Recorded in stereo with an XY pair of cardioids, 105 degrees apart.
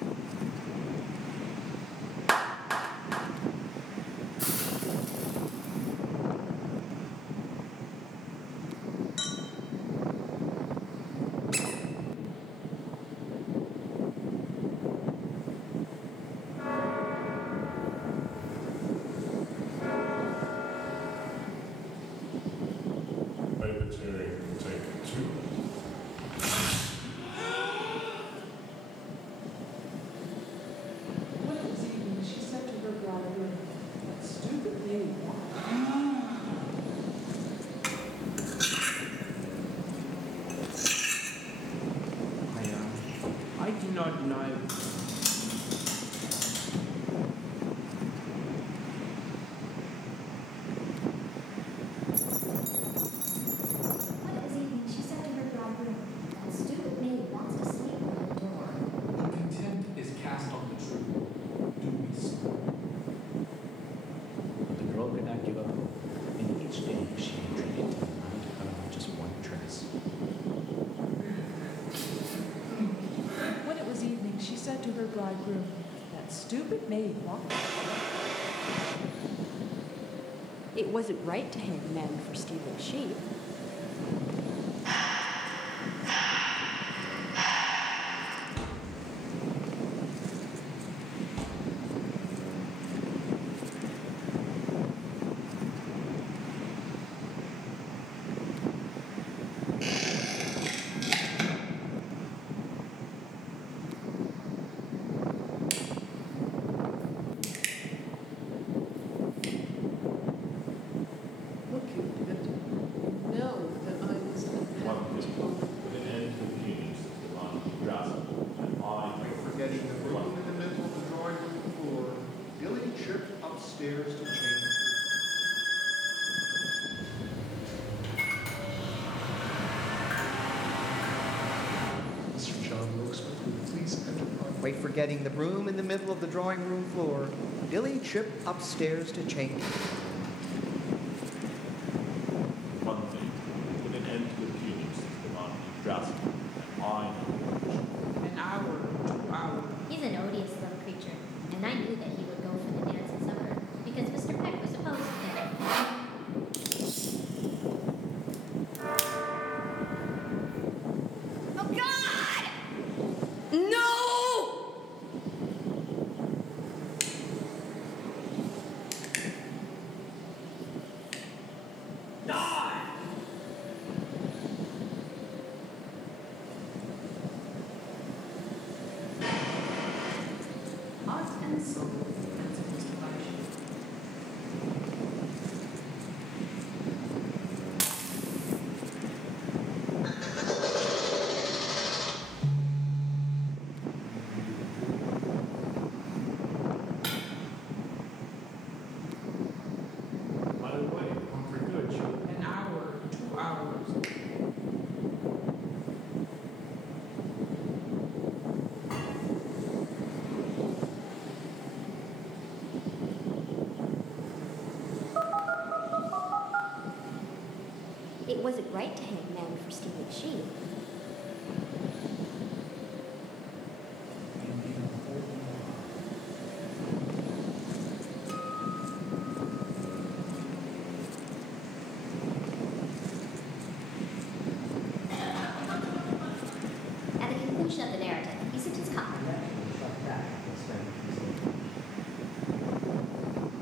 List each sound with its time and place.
2.3 s a clap: 15° right, 0.6 m
4.4 s a hiss: 5° right, 1.7 m
9.2 s a clink: 45° left, 0.9 m
11.5 s a squeak: 10° right, 1.2 m
16.6 s a bell: 30° left, 3 m
23.6 s tearing paper: 30° right, 3.5 m
27.0 s a gasp: 45° left, 1.1 m
31.4 s a woman speaking: 25° right, 3.5 m
35.5 s a blender: 50° right, 1.6 m
37.8 s cutlery clinking: straight ahead, 0.9 m
42.5 s a man speaking: straight ahead, 1.2 m
44.7 s typing on a keyboard: 65° left, 3.5 m
46.7 s a snare drum: 15° right, 3 m
52.1 s keys jangling: 15° right, 1.0 m
54.2 s a woman speaking: 50° right, 2 m
59.1 s a man speaking: 60° left, 3 m
64.7 s a man speaking: 5° left, 1.3 m
71.2 s crying: 40° right, 3 m
73.7 s a woman speaking: 50° left, 0.9 m
77.5 s a drawer: 35° right, 0.6 m
80.8 s a woman speaking: 15° left, 0.6 m
84.8 s breathing: 55° right, 1.9 m
88.6 s a thud: 35° right, 3.5 m
99.8 s a squeak: 25° right, 2 m
105.7 s a crack: 65° right, 1.0 m
111.6 s a woman speaking: 10° right, 1.4 m
114.7 s a man speaking: 65° right, 1.4 m
119.2 s a man speaking: 40° left, 2 m
124.2 s a violin: 40° left, 2.5 m
126.9 s a microwave: 45° left, 3.5 m
132.3 s a man speaking: 20° right, 1.5 m
134.6 s a man speaking: 10° left, 0.7 m
139.6 s a gunshot: straight ahead, 2.5 m
142.7 s a man speaking: 55° left, 1.2 m
148.2 s a woman speaking: 25° right, 1.2 m
149.9 s a woman speaking: 35° left, 1.1 m
154.9 s sawing: 70° right, 0.7 m
156.5 s tape being pulled: 35° right, 0.7 m
158.8 s a bell: 40° right, 3 m
161.6 s a shout: 70° right, 0.8 m
163.5 s a shout: 35° left, 0.9 m
167.0 s a crack: 45° left, 0.9 m
172.3 s a shout: 50° left, 1.1 m
179.2 s a drawer: 60° left, 3.5 m
181.1 s a woman speaking: 60° right, 1.9 m
187.8 s dishes clattering: 25° right, 0.8 m
190.0 s a drill: 35° left, 1.3 m
192.2 s a phone buzzing: 5° left, 0.5 m
194.1 s a man speaking: straight ahead, 3 m
197.0 s breaking glass: 50° right, 2.5 m
200.6 s a man speaking: 55° right, 1.6 m
202.3 s a woman speaking: 40° right, 2 m
204.0 s a finger snap: 60° right, 1.0 m
208.9 s a thud: 50° left, 3.5 m
215.2 s a phone buzzing: 60° right, 1.1 m
218.3 s a woman speaking: 45° right, 1.0 m
224.4 s a man speaking: 15° left, 2 m
228.3 s a guitar: 10° right, 0.8 m
235.1 s a cough: 40° left, 3 m
237.2 s a woman speaking: 25° left, 1.8 m
239.1 s a man speaking: 70° left, 1.6 m